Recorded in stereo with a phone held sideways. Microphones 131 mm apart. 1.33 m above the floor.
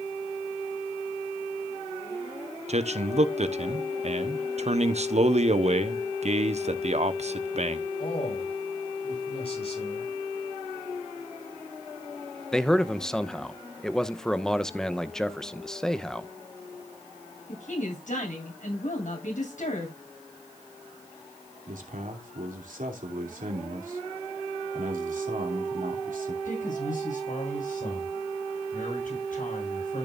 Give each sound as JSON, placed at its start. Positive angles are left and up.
{"t": 2.7, "sound": "a man speaking", "side_deg": -55, "distance_m": 0.9}
{"t": 8.0, "sound": "a man speaking", "side_deg": 50, "distance_m": 7.0}
{"t": 12.5, "sound": "a man speaking", "side_deg": 5, "distance_m": 0.7}
{"t": 17.5, "sound": "a woman speaking", "side_deg": 70, "distance_m": 7.5}
{"t": 21.7, "sound": "a man speaking", "side_deg": -85, "distance_m": 3.0}
{"t": 26.4, "sound": "a man speaking", "side_deg": 85, "distance_m": 8.5}